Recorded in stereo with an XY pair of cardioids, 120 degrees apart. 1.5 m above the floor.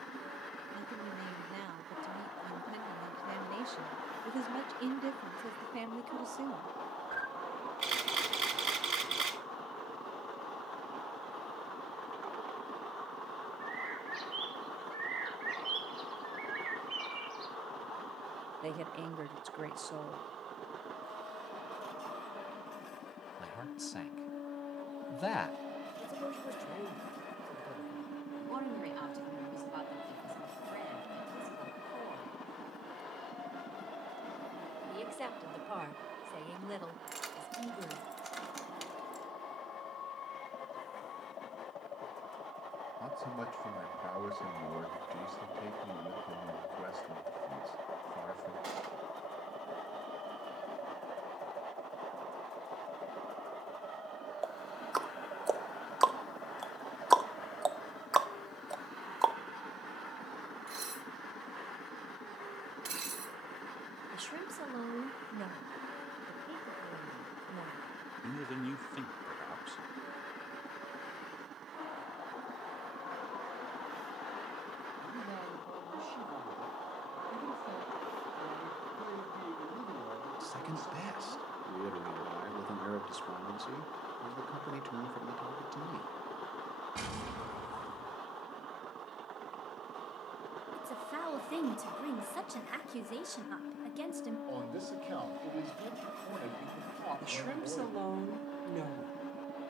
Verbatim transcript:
Nothing remained now but to meet the impending examination with as much indifference as the family could assume. They had angered its great soul. My heart sank. That? It's a motion was trained. Ordinary optic nerves about the thickness of bread and physical core. He accepted the part, saying little, as eager. Not so much for my prowess in war that Jason had taken me with him in the quest of defeats. Far from it. The shrimps alone, no. The people alone, no. More than you think, perhaps. Second best, reiterated I with an air of despondency, as the company turned from the topic to me. It's a foul thing to bring such an accusation up against him. On this account, it is good to point at the shrimps alone, no.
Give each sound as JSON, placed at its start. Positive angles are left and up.
{"t": 0.7, "sound": "a woman speaking", "azimuth_deg": -70, "distance_m": 0.8}
{"t": 7.1, "sound": "a camera shutter", "azimuth_deg": -65, "distance_m": 3.0}
{"t": 13.6, "sound": "a bird", "azimuth_deg": -60, "distance_m": 2.5}
{"t": 18.6, "sound": "a woman speaking", "azimuth_deg": -40, "distance_m": 0.8}
{"t": 23.4, "sound": "a man speaking", "azimuth_deg": 25, "distance_m": 0.8}
{"t": 26.0, "sound": "a man speaking", "azimuth_deg": 15, "distance_m": 0.7}
{"t": 28.4, "sound": "a woman speaking", "azimuth_deg": -70, "distance_m": 3.0}
{"t": 34.9, "sound": "a woman speaking", "azimuth_deg": -10, "distance_m": 1.4}
{"t": 37.1, "sound": "keys jangling", "azimuth_deg": -25, "distance_m": 1.6}
{"t": 43.0, "sound": "a man speaking", "azimuth_deg": 5, "distance_m": 1.1}
{"t": 48.6, "sound": "a gunshot", "azimuth_deg": -65, "distance_m": 2.5}
{"t": 54.4, "sound": "ticking", "azimuth_deg": -25, "distance_m": 0.8}
{"t": 60.7, "sound": "dishes clattering", "azimuth_deg": -70, "distance_m": 2.5}
{"t": 64.1, "sound": "a woman speaking", "azimuth_deg": -55, "distance_m": 1.2}
{"t": 68.2, "sound": "a man speaking", "azimuth_deg": -5, "distance_m": 0.6}
{"t": 75.0, "sound": "a man speaking", "azimuth_deg": -65, "distance_m": 2.5}
{"t": 80.4, "sound": "a man speaking", "azimuth_deg": -20, "distance_m": 1.1}
{"t": 87.0, "sound": "an explosion", "azimuth_deg": -65, "distance_m": 2.5}
{"t": 90.8, "sound": "a woman speaking", "azimuth_deg": -25, "distance_m": 1.1}
{"t": 94.5, "sound": "a man speaking", "azimuth_deg": -70, "distance_m": 2.0}
{"t": 97.2, "sound": "a woman speaking", "azimuth_deg": -55, "distance_m": 1.8}